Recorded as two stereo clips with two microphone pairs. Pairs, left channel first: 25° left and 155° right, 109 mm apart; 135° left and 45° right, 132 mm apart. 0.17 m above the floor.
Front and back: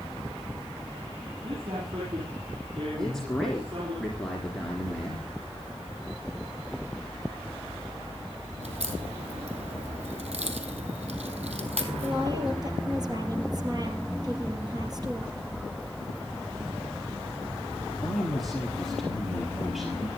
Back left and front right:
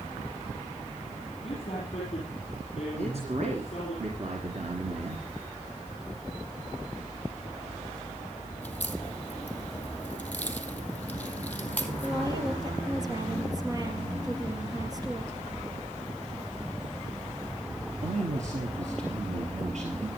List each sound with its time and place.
1.4 s a man speaking: 175° left, 6.5 m
3.0 s a man speaking: 60° right, 3 m
8.6 s a crack: 145° right, 2 m
12.0 s a woman speaking: 105° right, 4 m
18.0 s a man speaking: 65° right, 3.5 m